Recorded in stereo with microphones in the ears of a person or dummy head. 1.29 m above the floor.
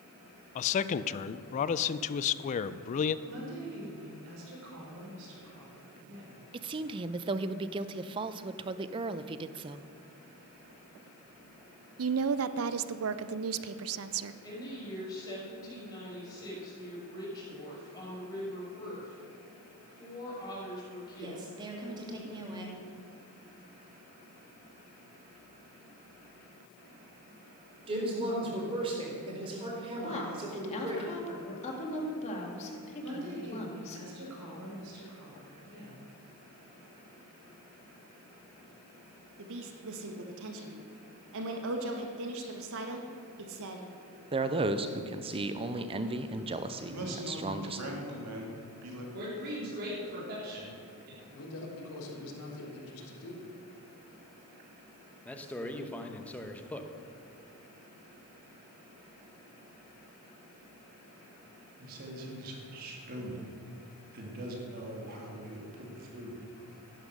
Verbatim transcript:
A second turn brought us into a square, brilliant... It seemed to him as though he would be guilty of falsehood toward the Earl if he did so. You know that that is the work of the newspaper censor. In the year seventeen ninety-six, near Bridgeport, on the River Burke, four otters were killed. Yes, they are coming to take me away. Jim's lungs were bursting, and his heart hammered. Glass and Alfred Hopper were up among the boughs, picking the plums. The beast listened with attention, and when Ojo had finished the recital, it said, "There are those who can see only envy and jealousy in that strong display." Where it reads great perfection. No doubt because it was not their interest to do. That story you find in Sawyer's book. He says he's stupid and doesn't know how we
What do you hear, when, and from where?
0.6 s a man speaking: 40° left (ahead or behind), 0.5 m
3.2 s a woman speaking: 65° right (ahead or behind), 5.5 m
6.5 s a woman speaking: 25° right (ahead or behind), 0.6 m
12.0 s a woman speaking: 70° right (ahead or behind), 0.7 m
14.4 s a woman speaking: 25° left (ahead or behind), 6 m
21.2 s a woman speaking: 20° right (ahead or behind), 3 m
27.9 s a woman speaking: 25° right (ahead or behind), 4 m
30.0 s a woman speaking: 35° left (ahead or behind), 2.5 m
33.0 s a woman speaking: 90° right, 6 m
39.4 s a woman speaking: 70° right (ahead or behind), 1.8 m
44.3 s a man speaking: 30° right (ahead or behind), 0.6 m
46.8 s a man speaking: 85° right, 3 m
49.1 s a man speaking: 50° right (ahead or behind), 4 m
51.3 s a man speaking: 80° left, 3.5 m
55.2 s a man speaking: 10° left (ahead or behind), 1.1 m
61.8 s a man speaking: 45° right (ahead or behind), 2.5 m